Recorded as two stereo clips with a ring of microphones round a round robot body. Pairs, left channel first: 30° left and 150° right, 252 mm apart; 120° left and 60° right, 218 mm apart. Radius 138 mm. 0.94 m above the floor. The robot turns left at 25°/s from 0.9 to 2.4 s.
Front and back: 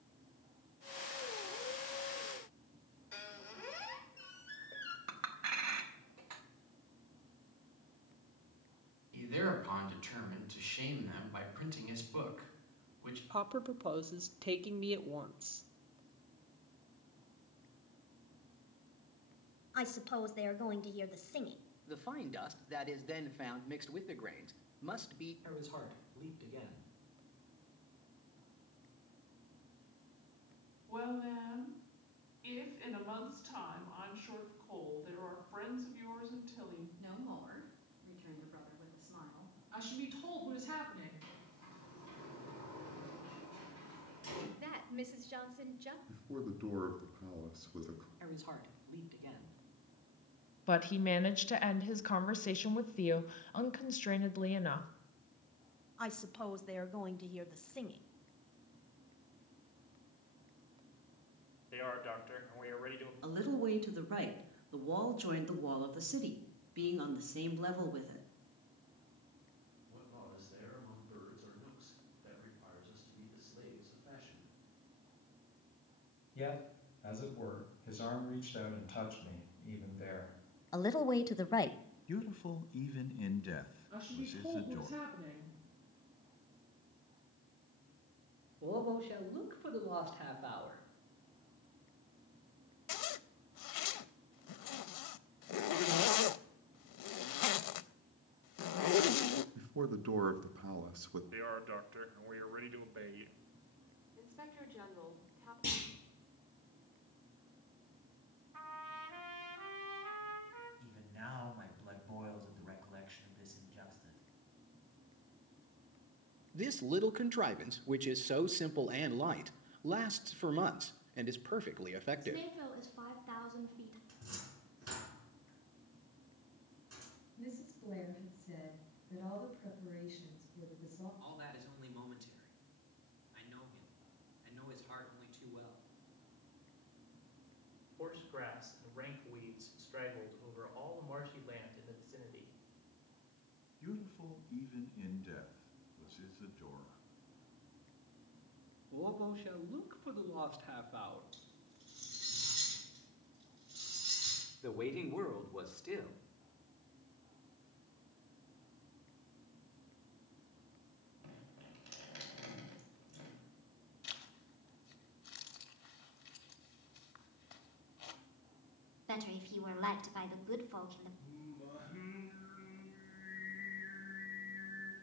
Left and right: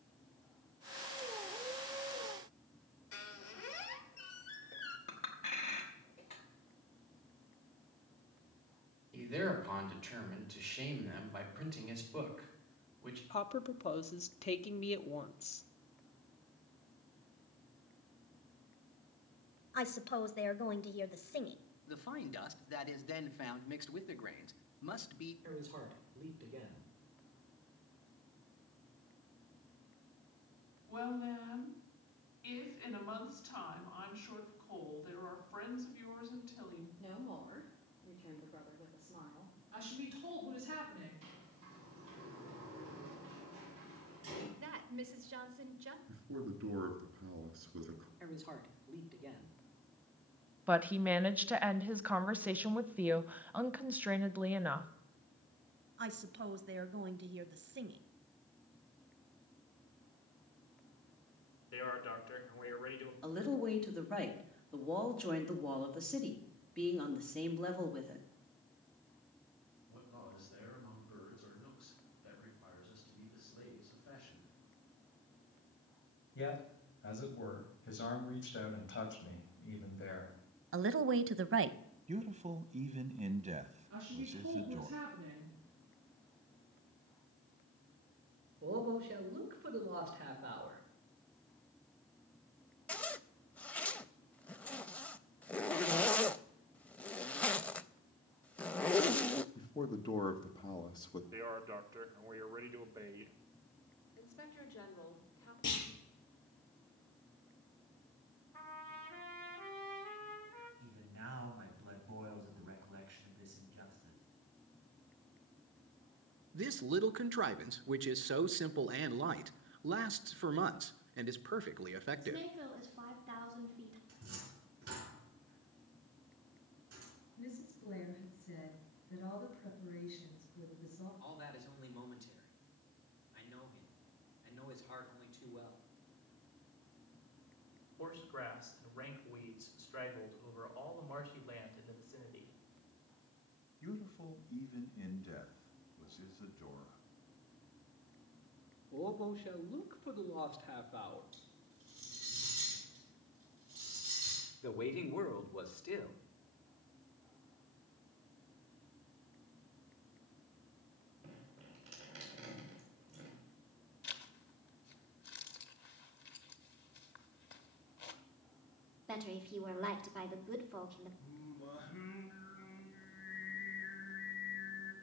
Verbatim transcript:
He thereupon determined to shame them by printing his book, which Popper proposes taking me at once. I suppose they are going to hear the singing. The fine dust that is then found mixed with the grains must be... Harry's heart leaped again. Well then, if in a month's time I'm short of coal, there are friends of yours in Tilling. No more, returned the brother with a smile. I should be told what is happening. That Missus Johnson jumped. Before the door of the palace was a... Harry's heart leaped again. But he managed to end his conversation with Theo unconstrainedly enough. I suppose they are going to hear the singing. They are, Doctor, and we are ready to... A little way to the right, the wall joined the wall of the city, being on the same level with it. What law is there among birds or nooks that requires us to be the slaves of fashion? Yet, as it were, his arm reached out and touched me, even there. A little way to the right. Beautiful even in death was Isadora. What's happening? Bobo shall look for the lost half hour. Before the door of the palace with... They are, Doctor, and we are ready to obey. Inspector General, Captain... Even now my blood boils at the recollection of this injustice. This little contrivance, which is so simple and light, lasts for months and is perfectly effective. Snakeville is five thousand feet. Missus Blair had said that all the preparations for the result... All that is only momentary. I know him. I know his heart only too well. Coarse grass and rank weeds straggled over all the marshy land in the vicinity. Beautiful even in death was Isadora. Bobo shall look for the lost half hour. The waiting world was still. Better if you were liked by the good folk in the...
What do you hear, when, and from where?
3.1 s a squeak: 110° left, 1.7 m
5.1 s a clink: 175° right, 1.1 m
9.1 s a man speaking: 150° right, 3.5 m
13.3 s a woman speaking: 155° left, 0.7 m
19.7 s a woman speaking: 80° left, 1.1 m
21.9 s a man speaking: 125° left, 1.1 m
25.4 s a man speaking: 120° right, 4 m
30.9 s a woman speaking: 130° left, 5 m
37.0 s a woman speaking: 175° right, 2.5 m
39.7 s a woman speaking: 130° right, 7.5 m
41.2 s a sliding door: 125° right, 6.5 m
44.5 s a woman speaking: 95° right, 1.3 m
46.1 s a man speaking: 80° right, 2.5 m
48.2 s a man speaking: 150° right, 2 m
50.7 s a woman speaking: 15° left, 0.8 m
56.0 s a woman speaking: 55° right, 0.9 m
61.7 s a man speaking: 115° left, 3 m
63.2 s a woman speaking: 155° right, 1.9 m
69.9 s a man speaking: 140° left, 5 m
76.3 s a man speaking: 90° left, 6.5 m
80.7 s a woman speaking: 45° right, 0.7 m
82.1 s a man speaking: 10° right, 0.7 m
83.9 s a woman speaking: 80° right, 2.5 m
88.6 s a man speaking: 110° right, 2 m
92.9 s a zipper: 35° left, 0.5 m
99.5 s a man speaking: 170° right, 1.0 m
101.3 s a man speaking: 130° right, 1.1 m
104.2 s a woman speaking: 125° left, 3.5 m
105.6 s a clunk: 125° left, 7.5 m
108.5 s a trumpet: 155° right, 2 m
110.8 s a man speaking: 105° right, 6.5 m
116.5 s a man speaking: 90° right, 0.6 m
122.2 s a woman speaking: 125° right, 1.7 m
124.1 s a cupboard door: 115° right, 5.5 m
127.4 s a woman speaking: 95° left, 7.5 m
131.2 s a man speaking: 165° left, 3 m
138.0 s a man speaking: 130° left, 4.5 m
143.8 s a man speaking: 85° left, 1.4 m
148.9 s a man speaking: 170° left, 1.6 m
151.3 s cutlery clinking: 130° right, 7.5 m
154.6 s a man speaking: 125° left, 2 m
161.2 s dripping: 125° right, 4.5 m
164.0 s a zipper: 80° left, 1.0 m
169.1 s a woman speaking: 145° right, 1.6 m
171.2 s singing: 95° left, 5.5 m